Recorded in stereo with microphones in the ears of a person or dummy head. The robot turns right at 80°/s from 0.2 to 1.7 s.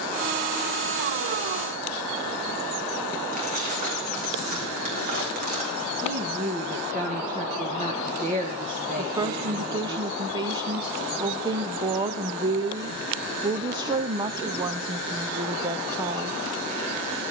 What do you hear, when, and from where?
3.3 s keys jangling: 50° right (ahead or behind), 3.5 m
6.0 s a woman speaking: 40° right (ahead or behind), 1.7 m
9.0 s a woman speaking: 25° right (ahead or behind), 0.6 m